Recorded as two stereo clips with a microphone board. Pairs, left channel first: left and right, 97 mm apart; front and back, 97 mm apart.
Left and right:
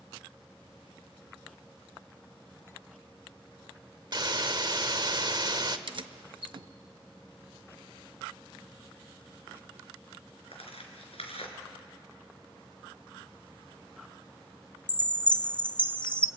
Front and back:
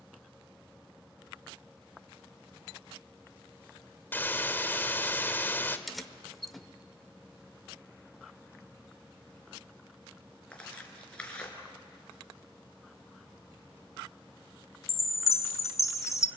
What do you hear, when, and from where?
4.1 s a hiss: 65° right, 1.2 m
5.9 s keys jangling: 90° right, 0.7 m
10.5 s tearing paper: 80° left, 4 m
14.9 s a chime: 20° left, 1.0 m